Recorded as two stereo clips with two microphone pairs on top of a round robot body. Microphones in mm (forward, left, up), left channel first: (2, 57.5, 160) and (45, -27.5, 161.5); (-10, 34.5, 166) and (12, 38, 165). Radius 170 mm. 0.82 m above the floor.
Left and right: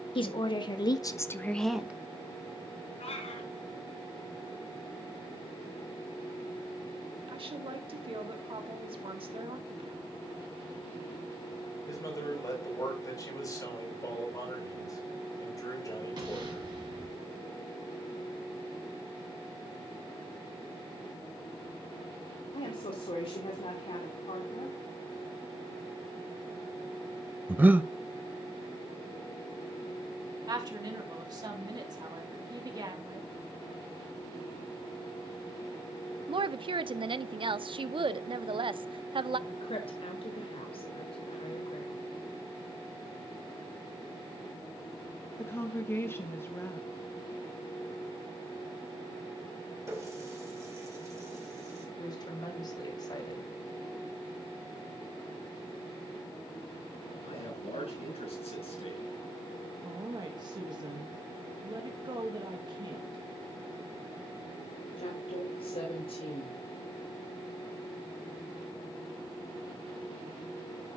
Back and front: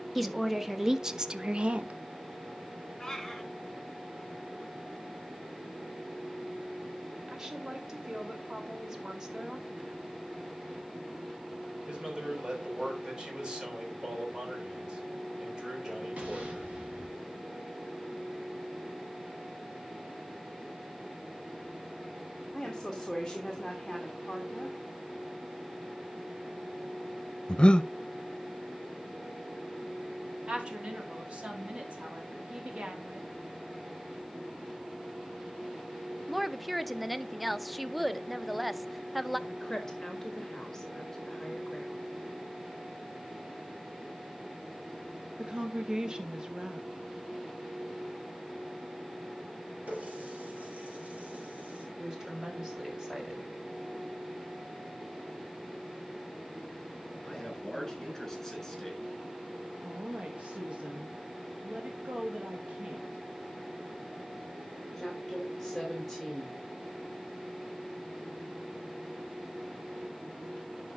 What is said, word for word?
He's ordered her leeches to her head. I should like to feel that Papa was once there. His mother let the work that she was sewing fall upon her knees and drew Johnny toward her. I am so sorry she has not had a partner. After an interval of some minutes, however, he began with, more of a Puritan than anything else, she would, nevertheless, have allowed the crypt out of the house and up to the higher ground. The congregation is wrapped. He was tremendously excited. I have large interests at stake. All right, Susan. Let it go that I can't. Chapter seventeen.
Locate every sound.
0.1 s a woman speaking: 95° left, 1.6 m; by 1.9 s 10° left, 0.9 m
3.0 s a cat meowing: 110° left, 2.5 m
7.3 s a woman speaking: 50° right, 1.9 m
11.9 s a man speaking: 65° left, 4.5 m
16.2 s an explosion: 20° right, 2 m
22.5 s a woman speaking: 105° left, 1.9 m
27.5 s breathing: 130° right, 0.8 m
30.5 s a woman speaking: 20° right, 2.5 m
36.3 s a woman speaking: 80° right, 0.6 m
39.5 s a woman speaking: 120° left, 1.7 m
45.4 s a woman speaking: 55° left, 0.9 m
49.9 s a running tap: 5° right, 3 m
52.0 s a woman speaking: 75° left, 5.5 m
57.2 s a man speaking: 115° left, 6 m
59.8 s a woman speaking: 20° right, 1.4 m
65.0 s a woman speaking: 100° left, 3 m